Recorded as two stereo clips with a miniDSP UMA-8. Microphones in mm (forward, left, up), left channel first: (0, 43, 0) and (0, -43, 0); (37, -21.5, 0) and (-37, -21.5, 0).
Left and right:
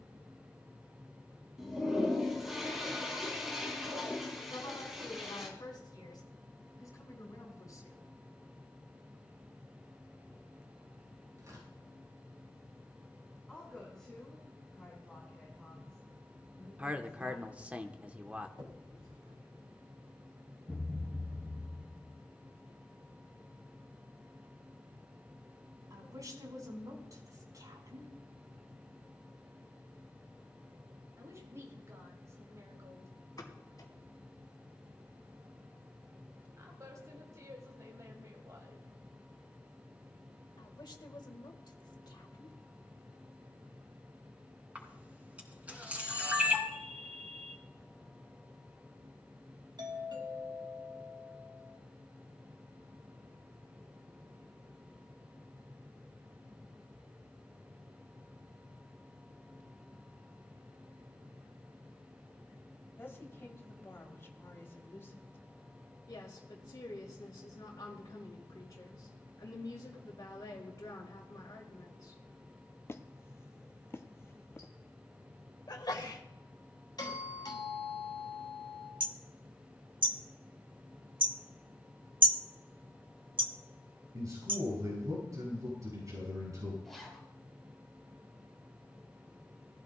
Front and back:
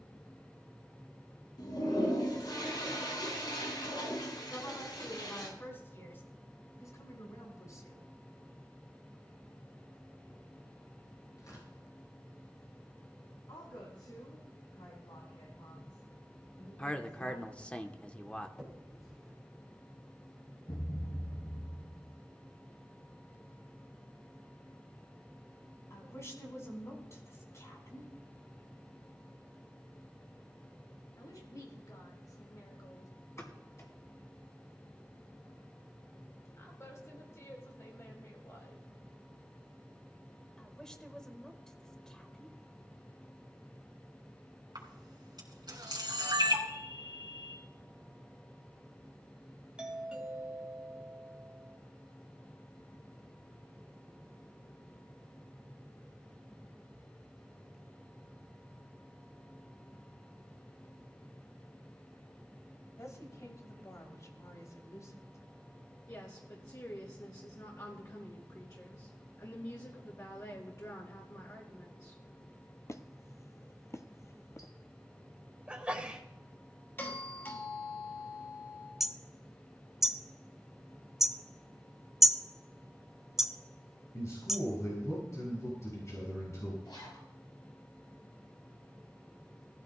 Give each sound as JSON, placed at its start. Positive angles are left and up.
{"t": 1.6, "sound": "a toilet flushing", "azimuth_deg": -5, "distance_m": 3.5}
{"t": 4.5, "sound": "a woman speaking", "azimuth_deg": 55, "distance_m": 4.5}
{"t": 6.8, "sound": "a woman speaking", "azimuth_deg": 40, "distance_m": 8.0}
{"t": 11.4, "sound": "tearing paper", "azimuth_deg": -40, "distance_m": 8.5}
{"t": 13.5, "sound": "a woman speaking", "azimuth_deg": 5, "distance_m": 3.5}
{"t": 16.8, "sound": "a man speaking", "azimuth_deg": -45, "distance_m": 0.8}
{"t": 18.6, "sound": "a finger snap", "azimuth_deg": -90, "distance_m": 4.5}
{"t": 20.7, "sound": "a thud", "azimuth_deg": -5, "distance_m": 3.5}
{"t": 25.9, "sound": "a woman speaking", "azimuth_deg": -45, "distance_m": 4.0}
{"t": 31.2, "sound": "a woman speaking", "azimuth_deg": -35, "distance_m": 4.5}
{"t": 33.4, "sound": "a pop", "azimuth_deg": 50, "distance_m": 2.5}
{"t": 36.6, "sound": "a woman speaking", "azimuth_deg": -45, "distance_m": 2.5}
{"t": 40.6, "sound": "a woman speaking", "azimuth_deg": 80, "distance_m": 1.3}
{"t": 44.8, "sound": "a camera shutter", "azimuth_deg": -165, "distance_m": 3.0}
{"t": 46.7, "sound": "a ringtone", "azimuth_deg": 15, "distance_m": 3.5}
{"t": 49.8, "sound": "a doorbell", "azimuth_deg": -105, "distance_m": 3.5}
{"t": 63.0, "sound": "a woman speaking", "azimuth_deg": 35, "distance_m": 2.5}
{"t": 66.1, "sound": "a woman speaking", "azimuth_deg": 40, "distance_m": 4.0}
{"t": 72.9, "sound": "a squeak", "azimuth_deg": 35, "distance_m": 0.7}
{"t": 75.7, "sound": "a sneeze", "azimuth_deg": 110, "distance_m": 1.9}
{"t": 77.0, "sound": "a doorbell", "azimuth_deg": 55, "distance_m": 4.0}
{"t": 79.0, "sound": "hammering", "azimuth_deg": -95, "distance_m": 0.7}
{"t": 84.1, "sound": "a man speaking", "azimuth_deg": -45, "distance_m": 4.5}
{"t": 86.8, "sound": "a zipper", "azimuth_deg": 5, "distance_m": 5.0}